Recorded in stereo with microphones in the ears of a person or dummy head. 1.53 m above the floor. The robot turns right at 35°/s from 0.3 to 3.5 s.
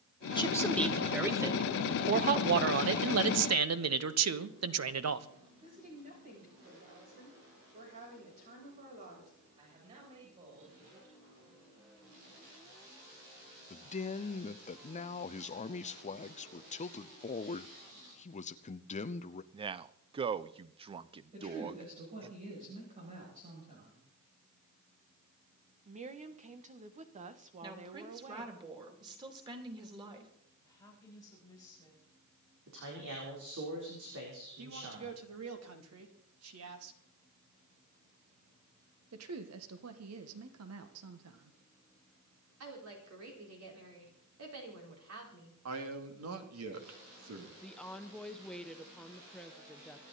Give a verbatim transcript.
Chip some meat very thin, pour hot water on it, and let it stand a minute or two, then drain it off. Visiting nothing to quit, Allison. We're having the time of our lives. I have now made bold. The din meant that now his army's flags were tilted forward. He was a condemned... Ra- now, go, you drunken the dog. The truth as to what he is may come out sometime. Miriam came to live with us while now, they Prince were away. Now, Prince Ratibor was still spending his life. The happiness of Miss Smith. The tiny animal soars in space. Do you want shine. to go to the real country? She asked. The truth as to what he is may come out sometime. I would like greatly to get married, if anyone would have me. I am not yet thirty. The envoys waited upon the president at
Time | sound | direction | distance
0.4 | a man speaking | 155° left | 0.9 m
5.6 | a woman speaking | 40° right (ahead or behind) | 8 m
9.6 | a man speaking | 45° right (ahead or behind) | 8 m
13.7 | a man speaking | 35° left (ahead or behind) | 0.6 m
19.5 | a man speaking | 25° right (ahead or behind) | 0.5 m
21.3 | a woman speaking | 35° right (ahead or behind) | 6.5 m
25.9 | a woman speaking | 35° right (ahead or behind) | 1.2 m
27.6 | a woman speaking | 25° right (ahead or behind) | 3 m
30.6 | a woman speaking | 20° left (ahead or behind) | 6.5 m
32.7 | a man speaking | 65° right (ahead or behind) | 3.5 m
34.6 | a man speaking | 85° right | 2.5 m
39.1 | a woman speaking | 85° right | 1.3 m
42.6 | a woman speaking | 85° right | 4.5 m
45.6 | a man speaking | 80° right | 2.5 m
47.6 | a woman speaking | centre (ahead or behind) | 0.9 m